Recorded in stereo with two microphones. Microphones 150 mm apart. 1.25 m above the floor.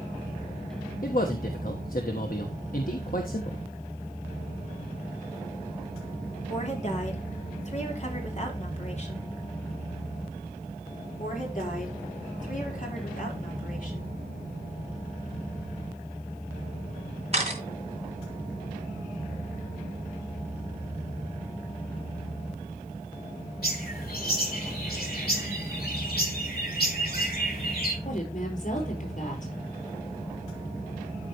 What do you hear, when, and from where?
1.0 s a man speaking: 60° left (ahead or behind), 1.2 m
6.5 s a woman speaking: 45° left (ahead or behind), 3 m
11.2 s a woman speaking: 55° left (ahead or behind), 4.5 m
17.3 s a camera shutter: 40° right (ahead or behind), 3.5 m
23.6 s a bird: 75° left (ahead or behind), 8 m
28.1 s a woman speaking: 55° left (ahead or behind), 4.5 m